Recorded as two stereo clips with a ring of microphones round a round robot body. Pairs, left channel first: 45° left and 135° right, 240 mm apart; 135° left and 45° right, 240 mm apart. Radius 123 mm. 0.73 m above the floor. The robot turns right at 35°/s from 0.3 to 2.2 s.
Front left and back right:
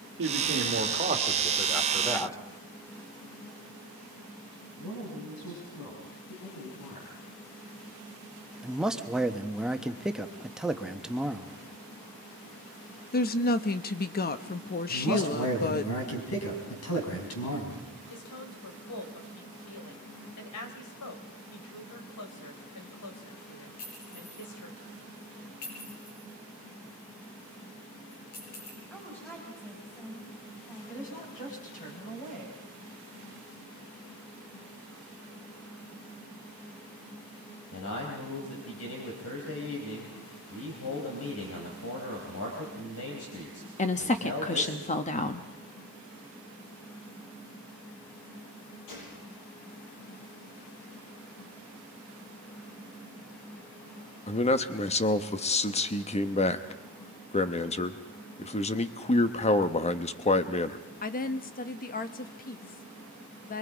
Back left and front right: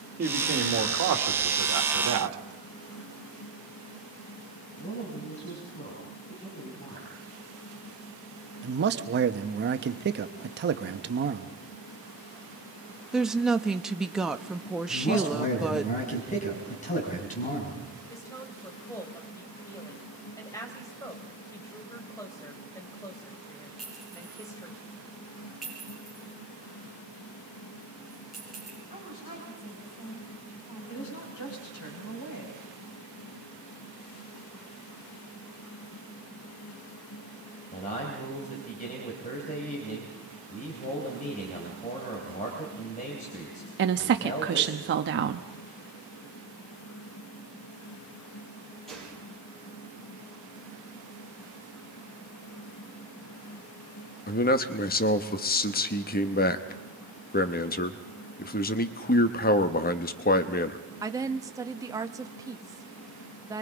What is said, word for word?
He became more cautious with it after that. I must wire them where I can pick up a telegram tomorrow. There's nothing to be got from poor Sheila, but... I must wire them where I can pick up a telegram tomorrow. His tones were full of deep feeling, and as he spoke, he drew her closer and closer to him, and kissed her. It is not just to turn him away. And I move that beginning with Thursday evening, we hold a meeting on the corner of Market and Main Streets. And a second cushion fell down. I've been asking myself since he came back, Graham answered, if there's any queer power behind his quiet manner. I then studied the arts of peace.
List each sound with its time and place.
0.2 s a man speaking: 100° right, 1.8 m; by 2.4 s 35° right, 1.8 m
4.8 s a woman speaking: 70° left, 5.5 m
8.6 s a man speaking: 50° right, 1.0 m
13.1 s a woman speaking: 40° left, 0.9 m
14.9 s a man speaking: 75° left, 5 m
18.1 s a woman speaking: 55° left, 3 m
23.8 s a clink: 45° left, 7.5 m
28.9 s a woman speaking: 125° left, 5.5 m
30.9 s a woman speaking: 105° left, 6 m
37.7 s a man speaking: 75° left, 4 m
43.8 s a woman speaking: 10° right, 0.9 m
48.9 s a gunshot: 45° left, 6 m
54.3 s a man speaking: 100° left, 0.9 m
61.0 s a woman speaking: 25° left, 1.0 m